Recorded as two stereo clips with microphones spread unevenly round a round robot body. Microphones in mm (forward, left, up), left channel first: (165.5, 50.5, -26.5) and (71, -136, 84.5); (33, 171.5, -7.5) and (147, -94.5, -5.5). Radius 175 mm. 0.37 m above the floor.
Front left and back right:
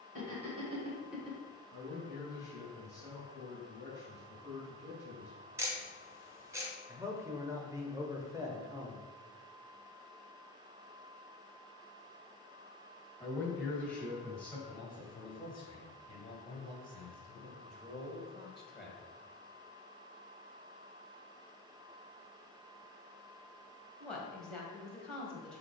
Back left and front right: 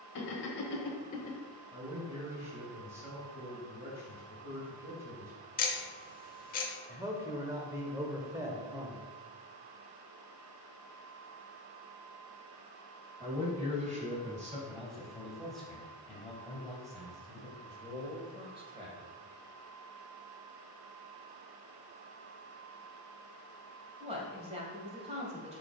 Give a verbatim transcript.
I went near the ship in south-forward directions, but heard the caretaker say, "I hope you are not being overfed at home." I went near the ship and set... That's the twenty-fourth Street, and up our long sign is Tango Control Foxtrot. What exactly was the cause of the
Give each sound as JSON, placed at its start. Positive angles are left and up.
{"t": 0.1, "sound": "laughter", "azimuth_deg": 165, "distance_m": 1.5}
{"t": 1.7, "sound": "a man speaking", "azimuth_deg": 15, "distance_m": 2.5}
{"t": 5.6, "sound": "ticking", "azimuth_deg": 120, "distance_m": 0.9}
{"t": 6.9, "sound": "a man speaking", "azimuth_deg": 5, "distance_m": 1.1}
{"t": 13.2, "sound": "a man speaking", "azimuth_deg": -5, "distance_m": 3.0}
{"t": 14.7, "sound": "a man speaking", "azimuth_deg": 25, "distance_m": 2.5}
{"t": 17.6, "sound": "a man speaking", "azimuth_deg": 0, "distance_m": 2.0}
{"t": 24.0, "sound": "a woman speaking", "azimuth_deg": 0, "distance_m": 2.0}